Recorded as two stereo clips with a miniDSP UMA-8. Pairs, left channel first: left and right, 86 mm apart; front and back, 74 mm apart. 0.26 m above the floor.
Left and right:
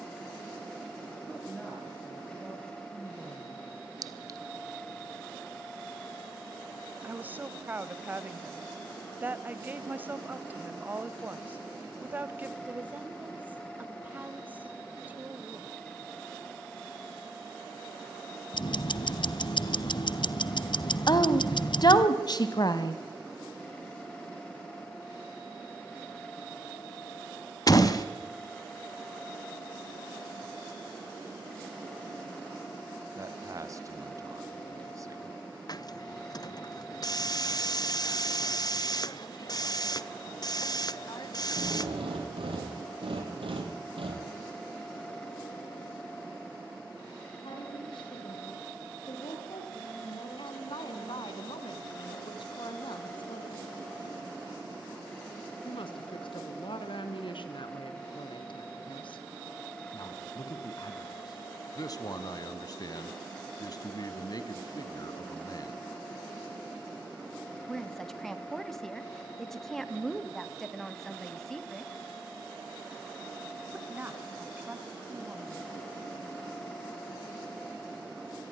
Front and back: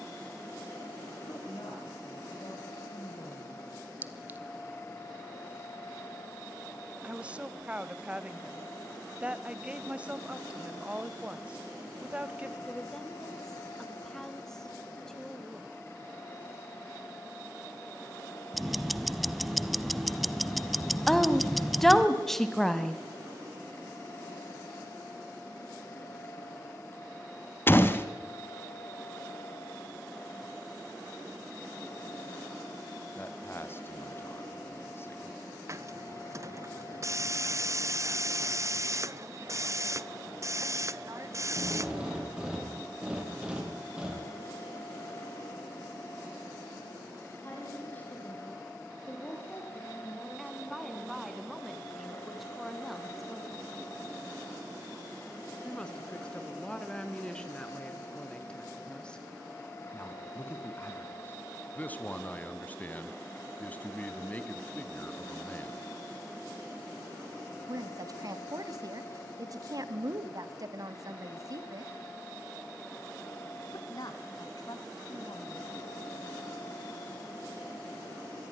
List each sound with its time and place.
1.2 s a woman speaking: 10° left, 5.5 m
4.0 s a clink: 120° right, 1.2 m
7.0 s a woman speaking: 125° right, 1.1 m
12.7 s a woman speaking: 70° right, 0.9 m
18.5 s ticking: 90° left, 0.6 m
21.1 s a woman speaking: 85° left, 1.3 m
27.7 s a door slam: 55° left, 1.7 m
33.2 s a man speaking: 50° right, 1.5 m
35.7 s a hiss: 130° left, 0.6 m
41.5 s a drill: 100° right, 5 m
47.4 s a woman speaking: 65° left, 9 m
50.4 s a woman speaking: 90° left, 2.5 m
55.6 s a woman speaking: 75° left, 2.5 m
59.9 s a man speaking: 60° left, 2.5 m
61.8 s a man speaking: 60° left, 1.9 m
67.7 s a woman speaking: 175° left, 1.7 m
73.7 s a woman speaking: 20° right, 3 m